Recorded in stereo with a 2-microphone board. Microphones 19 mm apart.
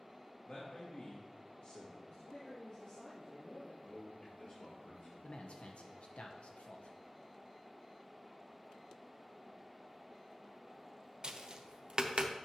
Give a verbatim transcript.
That may be simple. Bigger in society, really. Oh, that's not right. The man's fancy was doubtless at fault.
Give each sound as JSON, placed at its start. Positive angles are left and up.
{"t": 0.5, "sound": "a man speaking", "side_deg": 60, "distance_m": 1.5}
{"t": 2.1, "sound": "a man speaking", "side_deg": 80, "distance_m": 2.5}
{"t": 3.8, "sound": "a man speaking", "side_deg": 60, "distance_m": 2.0}
{"t": 5.2, "sound": "a man speaking", "side_deg": 80, "distance_m": 0.6}
{"t": 11.2, "sound": "tapping", "side_deg": -45, "distance_m": 0.6}